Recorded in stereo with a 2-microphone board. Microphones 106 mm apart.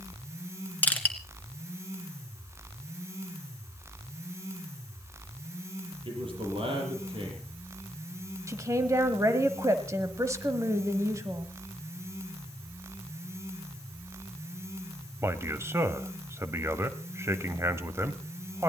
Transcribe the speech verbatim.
It was the lad that came. She came down ready equipped in a brisker mood than usual. "My dear sir," said the other, shaking hands with him, "I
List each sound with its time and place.
0.8 s crushing: 15° left (ahead or behind), 2.5 m
6.0 s a man speaking: 55° right (ahead or behind), 7.5 m
8.5 s a woman speaking: 30° right (ahead or behind), 1.2 m
15.2 s a man speaking: 25° right (ahead or behind), 1.1 m